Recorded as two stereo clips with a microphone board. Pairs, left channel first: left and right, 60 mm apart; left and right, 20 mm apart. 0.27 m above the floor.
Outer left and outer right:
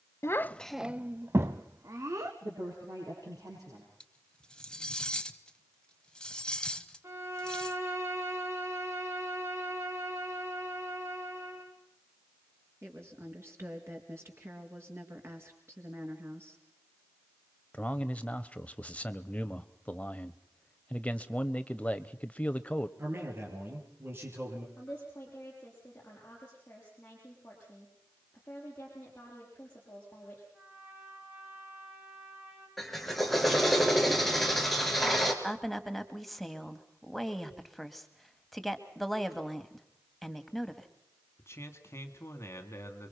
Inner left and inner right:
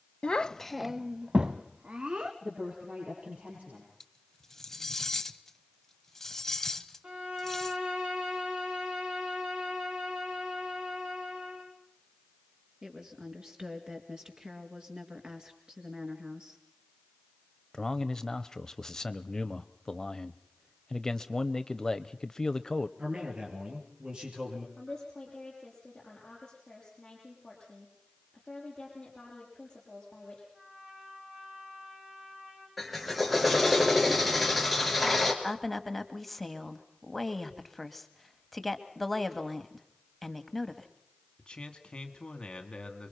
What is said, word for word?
Button. The birthright of contentment. It was understood that Mister Carroll was never asked to the manor house. Strong in his nostrils was the scent of Numa, the lion, and against one naked leg he could feel the coat. Her manner that morning, when she told him... On this point there existed, on August first, nineteen fourteen, a fairly definite body of principles by which... Up and up and up we sailed, way up at first, to get the lay of the land, and make note of it. The chant came to an end, and the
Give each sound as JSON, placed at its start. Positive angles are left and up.
{"t": 0.2, "sound": "a child speaking", "side_deg": 45, "distance_m": 0.6}
{"t": 2.4, "sound": "a woman speaking", "side_deg": -80, "distance_m": 6.5}
{"t": 4.0, "sound": "cutlery clinking", "side_deg": 15, "distance_m": 0.9}
{"t": 7.0, "sound": "a violin", "side_deg": -45, "distance_m": 4.0}
{"t": 12.8, "sound": "a woman speaking", "side_deg": -40, "distance_m": 4.5}
{"t": 17.7, "sound": "a man speaking", "side_deg": 20, "distance_m": 0.9}
{"t": 23.0, "sound": "a man speaking", "side_deg": -40, "distance_m": 6.5}
{"t": 24.8, "sound": "a woman speaking", "side_deg": 25, "distance_m": 7.5}
{"t": 30.5, "sound": "a trumpet", "side_deg": -20, "distance_m": 9.0}
{"t": 32.8, "sound": "a drill", "side_deg": 5, "distance_m": 3.0}
{"t": 35.4, "sound": "a woman speaking", "side_deg": 0, "distance_m": 1.8}
{"t": 41.4, "sound": "a man speaking", "side_deg": 45, "distance_m": 2.5}